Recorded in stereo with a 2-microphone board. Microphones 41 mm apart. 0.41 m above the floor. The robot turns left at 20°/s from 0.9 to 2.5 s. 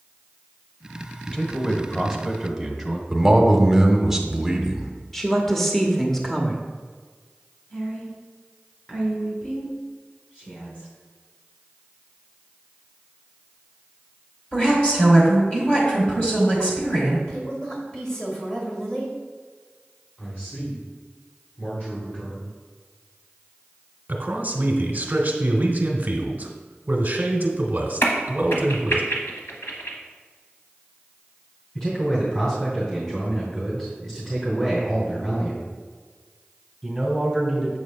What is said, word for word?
Take away the prospect of the enjoyment. The mob of men was bleeding. She liked to see things coming. Harry, are you weeping? She asked. Perhaps, however, you write from personal experience. It will not be so forever, Lily. I see, Marjorie returned. Across Lethe stretched the Elysian fields, where the shades of the blessed dwelt in bliss. To take away the prospect of the enjoyment of goods is to take away all their value. You no longer needed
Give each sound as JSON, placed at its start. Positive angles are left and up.
{"t": 1.3, "sound": "a man speaking", "side_deg": 20, "distance_m": 1.3}
{"t": 3.1, "sound": "a man speaking", "side_deg": -10, "distance_m": 1.0}
{"t": 5.1, "sound": "a woman speaking", "side_deg": 5, "distance_m": 0.9}
{"t": 7.7, "sound": "a woman speaking", "side_deg": 35, "distance_m": 2.5}
{"t": 14.5, "sound": "a woman speaking", "side_deg": 30, "distance_m": 2.0}
{"t": 17.3, "sound": "a woman speaking", "side_deg": 30, "distance_m": 1.6}
{"t": 20.2, "sound": "a man speaking", "side_deg": 30, "distance_m": 2.0}
{"t": 24.1, "sound": "a man speaking", "side_deg": -40, "distance_m": 1.1}
{"t": 28.0, "sound": "a crack", "side_deg": 75, "distance_m": 1.2}
{"t": 31.8, "sound": "a man speaking", "side_deg": 20, "distance_m": 3.0}
{"t": 36.8, "sound": "a man speaking", "side_deg": 20, "distance_m": 3.0}